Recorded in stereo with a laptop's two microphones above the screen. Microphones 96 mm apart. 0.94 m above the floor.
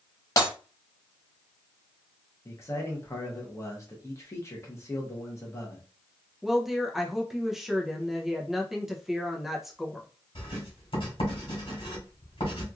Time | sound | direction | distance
0.4 | breaking glass | 35° left (ahead or behind) | 0.8 m
2.5 | a man speaking | 30° left (ahead or behind) | 0.9 m
6.4 | a woman speaking | 5° right (ahead or behind) | 0.6 m
10.3 | writing | 65° left (ahead or behind) | 1.6 m